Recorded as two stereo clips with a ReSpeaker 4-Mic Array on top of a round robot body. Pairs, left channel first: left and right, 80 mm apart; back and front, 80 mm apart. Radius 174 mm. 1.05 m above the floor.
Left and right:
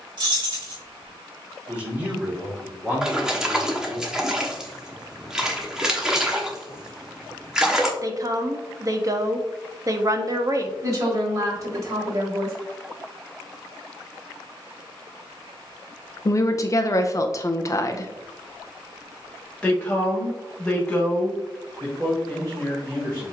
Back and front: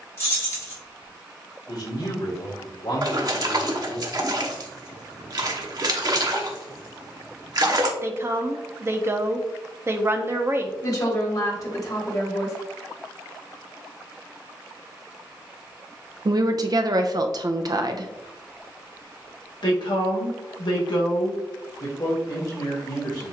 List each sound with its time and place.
0.2 s keys jangling: 120° right, 1.6 m
1.7 s a man speaking: 165° right, 1.7 m
3.0 s a splash: 10° right, 1.1 m
8.0 s a woman speaking: 55° right, 0.9 m
10.8 s a woman speaking: 135° right, 1.8 m
16.2 s a woman speaking: 40° left, 0.5 m
19.6 s a woman speaking: 165° left, 1.0 m
21.8 s a man speaking: 150° right, 2.5 m